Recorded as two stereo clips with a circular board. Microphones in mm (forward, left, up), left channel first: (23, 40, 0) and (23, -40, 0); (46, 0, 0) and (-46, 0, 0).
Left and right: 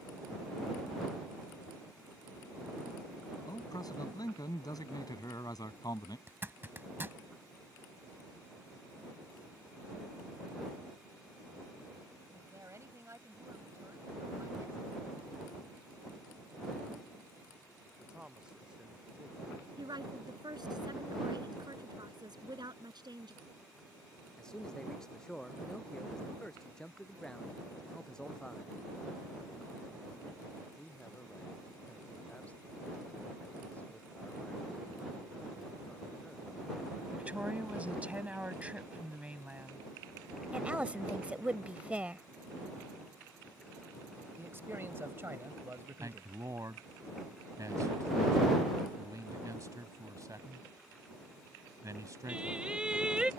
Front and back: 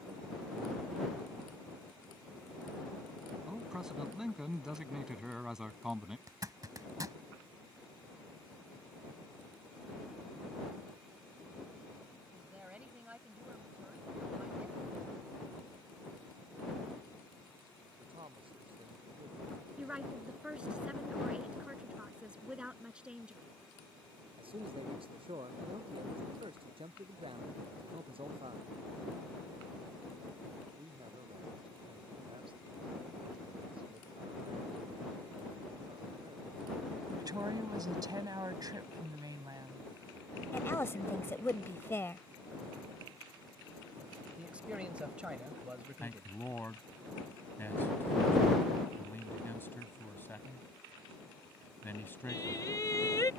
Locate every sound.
3.5 s a man speaking: 95° left
6.3 s a zipper: 145° right
12.3 s a woman speaking: 110° right
18.0 s a man speaking: 170° right
19.8 s a woman speaking: 100° right
24.4 s a man speaking: 170° left
30.8 s a man speaking: 160° left
37.1 s a woman speaking: 155° right
40.5 s a woman speaking: 30° right
44.4 s a man speaking: 115° right
46.0 s a man speaking: 60° right
52.3 s singing: 20° right